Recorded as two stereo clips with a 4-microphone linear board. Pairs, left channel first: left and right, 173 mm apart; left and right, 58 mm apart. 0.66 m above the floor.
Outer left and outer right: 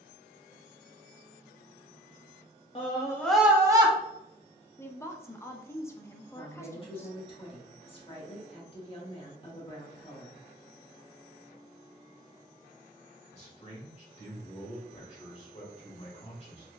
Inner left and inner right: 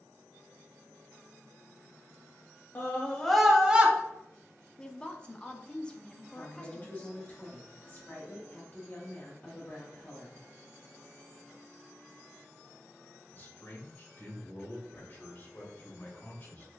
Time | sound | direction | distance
2.8 | a scream | 35° left (ahead or behind) | 0.8 m
4.8 | a woman speaking | 15° left (ahead or behind) | 0.5 m
6.3 | a woman speaking | 30° left (ahead or behind) | 1.4 m
13.3 | a man speaking | 40° left (ahead or behind) | 1.8 m